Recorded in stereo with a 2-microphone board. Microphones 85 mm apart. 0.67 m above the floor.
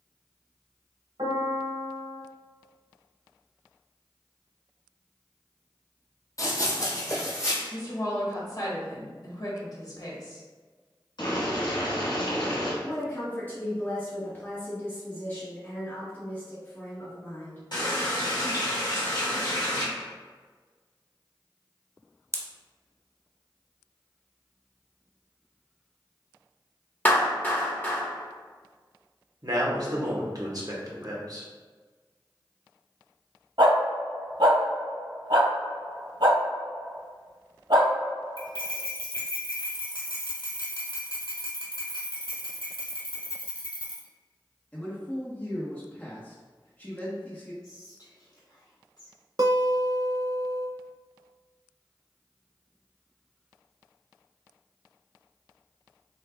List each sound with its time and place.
1.2 s a piano: 75° right (ahead or behind), 1.3 m
6.4 s running footsteps: 40° left (ahead or behind), 1.2 m
7.7 s a woman speaking: 50° left (ahead or behind), 1.3 m
11.2 s boiling: 65° left (ahead or behind), 1.4 m
12.8 s a woman speaking: 30° left (ahead or behind), 1.9 m
17.7 s a running tap: 60° left (ahead or behind), 1.4 m
22.3 s a pop: 40° right (ahead or behind), 0.5 m
27.1 s a clap: 20° left (ahead or behind), 1.2 m
29.4 s a man speaking: 45° right (ahead or behind), 1.0 m
33.6 s a dog barking: 70° right (ahead or behind), 1.3 m
38.4 s cutlery clinking: 70° left (ahead or behind), 1.1 m
44.7 s a man speaking: 20° left (ahead or behind), 1.0 m
47.6 s whispering: 55° left (ahead or behind), 1.5 m
49.4 s a guitar: 50° right (ahead or behind), 0.6 m